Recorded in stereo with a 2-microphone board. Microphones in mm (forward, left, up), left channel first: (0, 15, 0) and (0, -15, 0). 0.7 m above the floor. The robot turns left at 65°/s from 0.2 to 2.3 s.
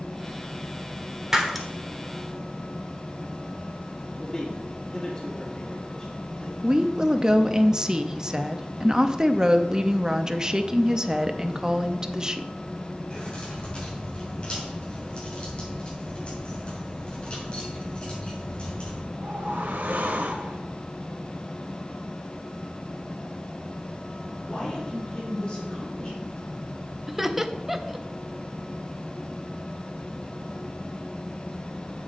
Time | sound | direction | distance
1.3 | breaking glass | 15° right (ahead or behind) | 1.2 m
4.2 | a man speaking | 25° left (ahead or behind) | 1.5 m
6.6 | a woman speaking | 25° right (ahead or behind) | 0.5 m
13.1 | keys jangling | 35° left (ahead or behind) | 4 m
19.1 | a whoosh | 65° right (ahead or behind) | 1.1 m
24.4 | a man speaking | 30° left (ahead or behind) | 2 m
27.1 | laughter | 10° right (ahead or behind) | 0.6 m